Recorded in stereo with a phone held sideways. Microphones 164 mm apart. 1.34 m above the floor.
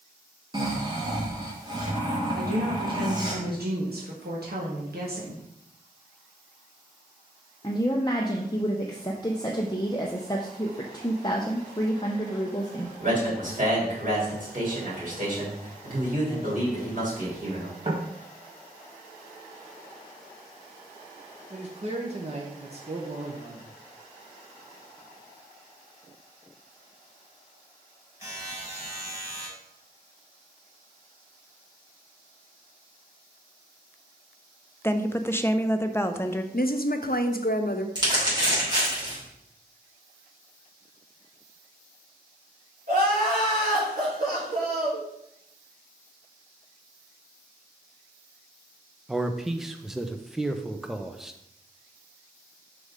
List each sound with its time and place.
0.5 s snoring: 30° right (ahead or behind), 1.5 m
2.3 s a woman speaking: 80° right, 1.3 m
7.6 s a woman speaking: 25° left (ahead or behind), 0.7 m
13.0 s a man speaking: 55° right (ahead or behind), 3.5 m
17.9 s knocking: 35° right (ahead or behind), 1.6 m
21.5 s a man speaking: 40° right (ahead or behind), 1.0 m
28.2 s a buzzer: 20° right (ahead or behind), 4.5 m
34.8 s a woman speaking: 15° left (ahead or behind), 0.5 m
36.5 s a woman speaking: 70° left (ahead or behind), 0.7 m
38.0 s crumpling: 25° right (ahead or behind), 4 m
42.9 s crying: 80° right, 4 m
49.1 s a man speaking: 5° right (ahead or behind), 0.7 m